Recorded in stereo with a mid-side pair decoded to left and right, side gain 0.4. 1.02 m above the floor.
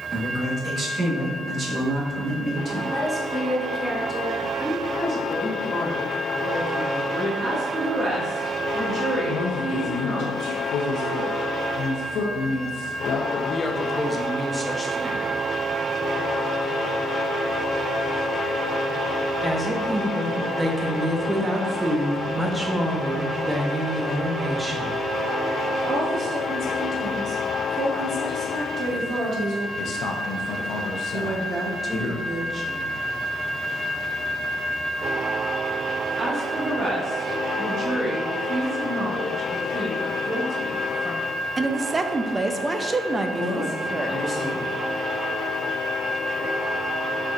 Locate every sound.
0.1 s a man speaking: 50° right, 1.3 m
2.9 s a woman speaking: 15° left, 1.5 m
4.6 s a woman speaking: 35° left, 2.0 m
7.4 s a woman speaking: 35° right, 1.9 m
9.3 s a woman speaking: 70° left, 0.8 m
13.3 s a man speaking: 15° left, 0.9 m
19.4 s a woman speaking: 15° right, 1.0 m
25.8 s a woman speaking: 65° right, 1.8 m
29.8 s a man speaking: 65° left, 0.7 m
31.1 s a woman speaking: 40° right, 0.9 m
36.2 s a woman speaking: 60° right, 1.6 m
41.6 s a woman speaking: 35° right, 0.5 m
43.3 s a woman speaking: 25° left, 1.9 m